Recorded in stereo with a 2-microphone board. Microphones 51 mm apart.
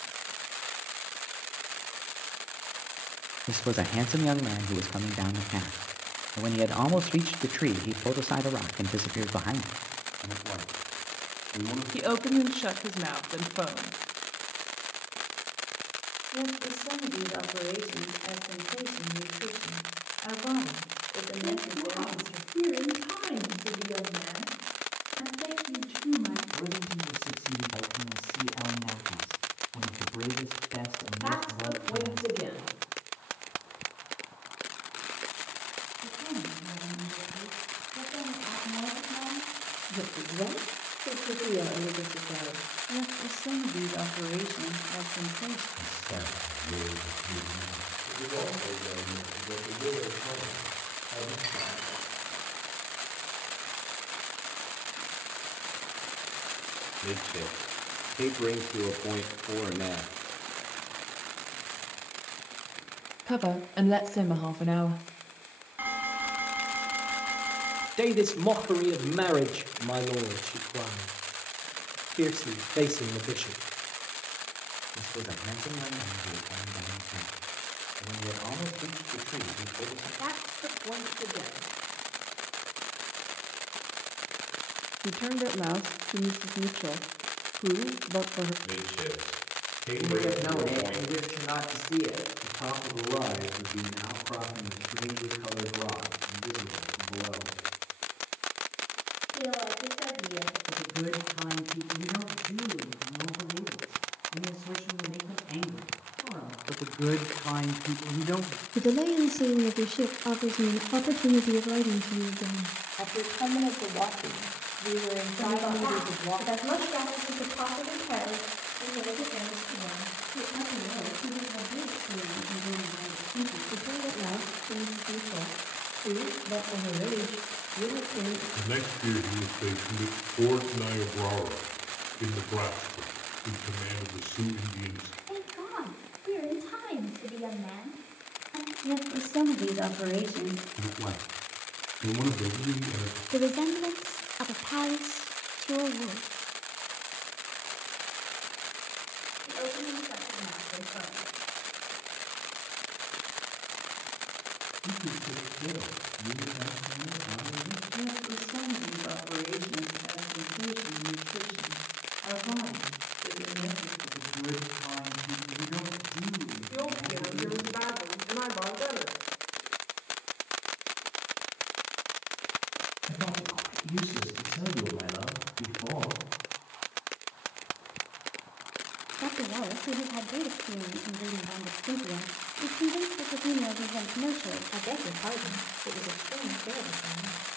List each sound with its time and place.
3.5 s a man speaking: 25° right (ahead or behind), 0.5 m
10.2 s a man speaking: 40° left (ahead or behind), 1.5 m
11.9 s a woman speaking: 15° right (ahead or behind), 0.7 m
16.3 s a woman speaking: 65° left (ahead or behind), 2 m
21.4 s a woman speaking: centre (ahead or behind), 6.5 m
26.5 s a man speaking: 45° left (ahead or behind), 1.5 m
31.2 s a woman speaking: 15° left (ahead or behind), 9 m
36.0 s a woman speaking: 30° left (ahead or behind), 7 m
39.9 s a woman speaking: 40° right (ahead or behind), 1.4 m
42.9 s a woman speaking: 5° left (ahead or behind), 1.1 m
45.8 s a man speaking: 70° left (ahead or behind), 2.5 m
48.0 s a man speaking: centre (ahead or behind), 5.5 m
51.4 s dishes clattering: 15° right (ahead or behind), 7.5 m
57.0 s a man speaking: 10° left (ahead or behind), 0.8 m
63.3 s a woman speaking: 5° right (ahead or behind), 0.6 m
65.8 s an alarm: 45° right (ahead or behind), 2.5 m
68.0 s a man speaking: 15° right (ahead or behind), 1.0 m
75.0 s a man speaking: 50° left (ahead or behind), 1.8 m
80.2 s a woman speaking: 50° right (ahead or behind), 1.2 m
85.0 s a woman speaking: 35° right (ahead or behind), 0.7 m
88.6 s a man speaking: 25° left (ahead or behind), 7 m
90.0 s a woman speaking: 80° left, 4 m
92.4 s a man speaking: 5° right (ahead or behind), 5 m
99.3 s a woman speaking: 75° left (ahead or behind), 3 m
100.7 s a man speaking: 10° left (ahead or behind), 6 m
106.7 s a man speaking: 30° left (ahead or behind), 0.9 m
108.8 s a woman speaking: 5° left (ahead or behind), 0.6 m
113.0 s a woman speaking: 45° left (ahead or behind), 1.8 m
115.4 s a woman speaking: 60° left (ahead or behind), 3 m
118.8 s a woman speaking: 15° right (ahead or behind), 6.5 m
120.5 s a woman speaking: 75° left (ahead or behind), 4 m
123.7 s a woman speaking: 5° left (ahead or behind), 2.5 m
128.6 s a man speaking: 60° left (ahead or behind), 2 m
135.3 s a woman speaking: 5° left (ahead or behind), 3.5 m
138.8 s a woman speaking: 45° right (ahead or behind), 1.5 m
140.8 s a man speaking: 30° left (ahead or behind), 1.7 m
143.3 s a woman speaking: 10° right (ahead or behind), 0.6 m
149.5 s a woman speaking: 75° left (ahead or behind), 4.5 m
154.8 s a man speaking: 50° left (ahead or behind), 4 m
157.9 s a woman speaking: 40° left (ahead or behind), 7 m
164.0 s a man speaking: 55° left (ahead or behind), 5 m
166.7 s a woman speaking: 70° left (ahead or behind), 3 m
173.1 s a man speaking: 50° left (ahead or behind), 6.5 m
179.2 s a woman speaking: centre (ahead or behind), 1.0 m
184.7 s a woman speaking: 30° right (ahead or behind), 1.9 m